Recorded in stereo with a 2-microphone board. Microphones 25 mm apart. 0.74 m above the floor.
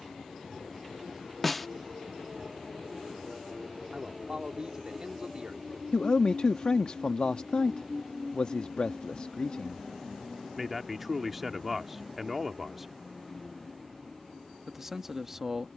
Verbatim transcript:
I will follow thee to the ends of the earth. You owe me two francs from last night, was his breathless greeting. May that be truly said of us, and all of us. But the sensitive soul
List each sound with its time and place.
1.4 s a snare drum: 5° left (ahead or behind)
3.9 s a man speaking: 35° right (ahead or behind)
5.9 s a man speaking: 45° left (ahead or behind)
10.6 s a man speaking: 5° right (ahead or behind)
14.7 s a man speaking: 15° right (ahead or behind)